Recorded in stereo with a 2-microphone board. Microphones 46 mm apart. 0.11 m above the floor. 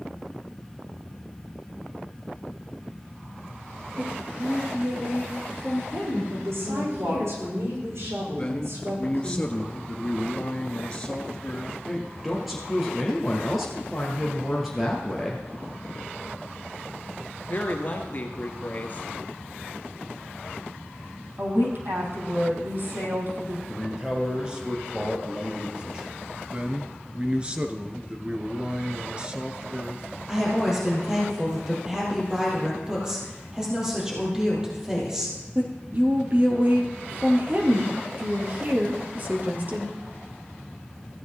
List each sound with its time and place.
4.0 s a woman speaking: 30° right (ahead or behind), 3 m; by 7.3 s 55° right (ahead or behind), 5.5 m
6.3 s a woman speaking: 80° right, 6 m
8.4 s a man speaking: 20° left (ahead or behind), 1.3 m
11.9 s a man speaking: centre (ahead or behind), 2.0 m
17.5 s a woman speaking: 45° left (ahead or behind), 1.7 m
21.4 s a woman speaking: 60° right (ahead or behind), 3.5 m
23.7 s a man speaking: 20° right (ahead or behind), 3 m
26.5 s a man speaking: 25° right (ahead or behind), 1.2 m
30.3 s a woman speaking: 10° right (ahead or behind), 3.5 m
35.5 s a woman speaking: 40° right (ahead or behind), 2.5 m